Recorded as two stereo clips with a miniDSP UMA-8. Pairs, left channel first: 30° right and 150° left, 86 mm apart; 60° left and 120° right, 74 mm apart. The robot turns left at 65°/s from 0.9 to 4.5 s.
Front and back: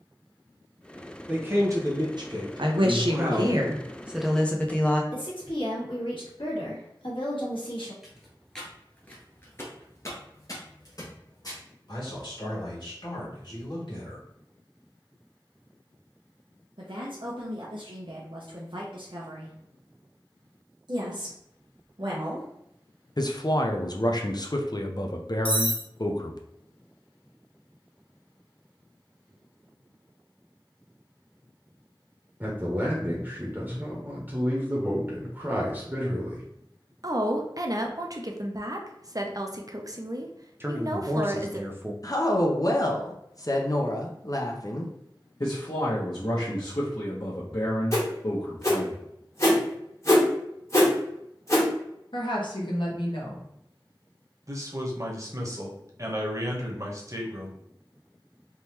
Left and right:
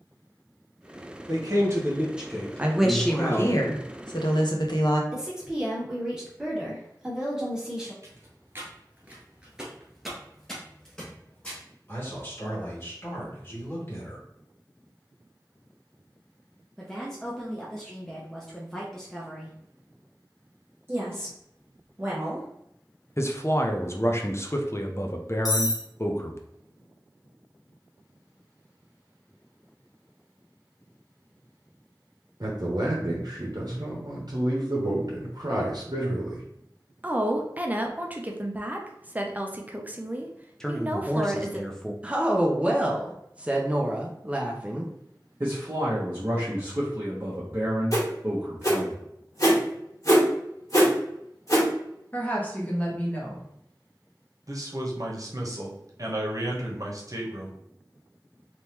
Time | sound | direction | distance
1.3 | a man speaking | 140° right | 1.2 m
2.6 | a woman speaking | 170° left | 0.8 m
5.1 | a woman speaking | 40° right | 1.6 m
8.0 | footsteps | 125° right | 1.3 m
11.9 | a man speaking | 5° left | 2.0 m
16.8 | a woman speaking | 145° left | 0.7 m
20.9 | a woman speaking | straight behind | 1.1 m
23.2 | a man speaking | 10° left | 0.5 m
25.4 | cutlery clinking | 40° left | 0.6 m
32.4 | a man speaking | 145° right | 0.8 m
37.0 | a woman speaking | 175° left | 0.6 m
40.6 | a man speaking | 135° left | 0.7 m
42.0 | a woman speaking | 50° right | 0.7 m
45.4 | a man speaking | 60° right | 0.9 m
47.9 | a whoosh | 20° left | 1.6 m
52.1 | a woman speaking | 10° right | 1.2 m
54.5 | a man speaking | 160° right | 1.0 m